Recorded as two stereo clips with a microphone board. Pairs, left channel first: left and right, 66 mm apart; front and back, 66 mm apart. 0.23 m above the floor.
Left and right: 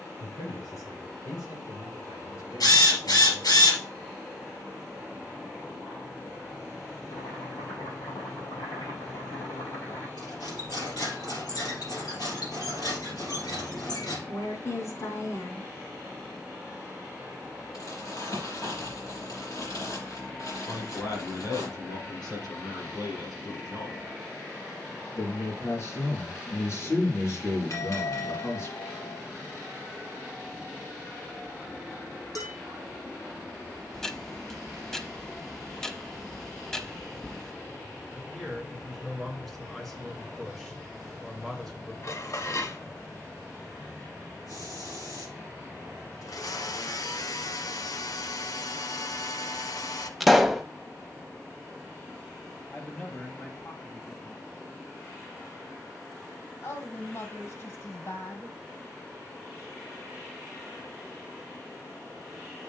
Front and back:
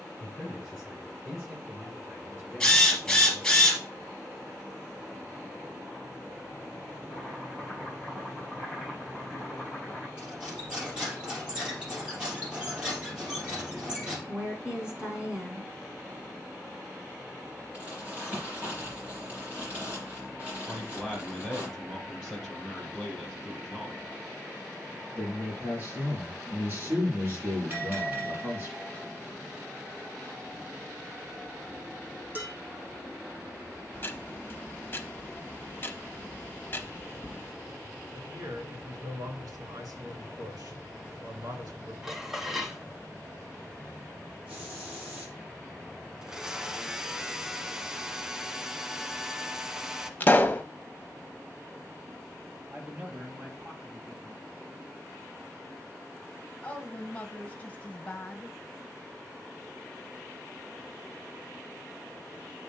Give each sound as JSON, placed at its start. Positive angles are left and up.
{"t": 0.2, "sound": "a man speaking", "azimuth_deg": 95, "distance_m": 5.5}
{"t": 2.6, "sound": "a drill", "azimuth_deg": 85, "distance_m": 3.0}
{"t": 7.1, "sound": "chopping", "azimuth_deg": 95, "distance_m": 5.5}
{"t": 10.2, "sound": "cutlery clinking", "azimuth_deg": 105, "distance_m": 3.0}
{"t": 14.3, "sound": "a woman speaking", "azimuth_deg": 110, "distance_m": 2.5}
{"t": 17.7, "sound": "crumpling", "azimuth_deg": 115, "distance_m": 4.0}
{"t": 20.7, "sound": "a man speaking", "azimuth_deg": 95, "distance_m": 5.5}
{"t": 25.2, "sound": "a man speaking", "azimuth_deg": 125, "distance_m": 3.5}
{"t": 27.7, "sound": "a bell", "azimuth_deg": 120, "distance_m": 3.5}
{"t": 32.4, "sound": "dishes clattering", "azimuth_deg": 120, "distance_m": 6.5}
{"t": 33.9, "sound": "ticking", "azimuth_deg": 10, "distance_m": 0.6}
{"t": 38.1, "sound": "a man speaking", "azimuth_deg": 180, "distance_m": 2.5}
{"t": 42.0, "sound": "dishes clattering", "azimuth_deg": 95, "distance_m": 1.1}
{"t": 44.5, "sound": "a hiss", "azimuth_deg": 105, "distance_m": 5.0}
{"t": 46.2, "sound": "a blender", "azimuth_deg": 100, "distance_m": 0.7}
{"t": 50.2, "sound": "a pop", "azimuth_deg": -5, "distance_m": 0.7}
{"t": 52.7, "sound": "a man speaking", "azimuth_deg": 135, "distance_m": 1.7}
{"t": 56.6, "sound": "a woman speaking", "azimuth_deg": 60, "distance_m": 1.9}